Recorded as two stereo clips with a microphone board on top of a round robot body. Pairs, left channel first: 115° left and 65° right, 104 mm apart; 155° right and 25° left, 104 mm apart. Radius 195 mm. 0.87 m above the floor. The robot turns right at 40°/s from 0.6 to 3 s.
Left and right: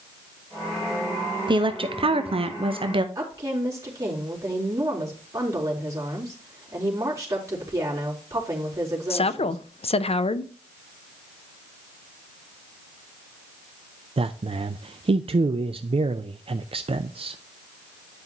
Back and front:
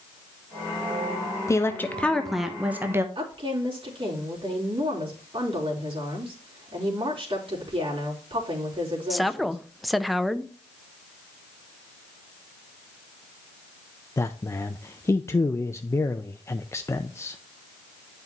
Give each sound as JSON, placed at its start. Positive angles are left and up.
{"t": 1.5, "sound": "a woman speaking", "azimuth_deg": -100, "distance_m": 1.1}
{"t": 3.1, "sound": "a woman speaking", "azimuth_deg": -10, "distance_m": 3.5}
{"t": 9.1, "sound": "a woman speaking", "azimuth_deg": 110, "distance_m": 0.8}
{"t": 14.2, "sound": "a man speaking", "azimuth_deg": -95, "distance_m": 0.6}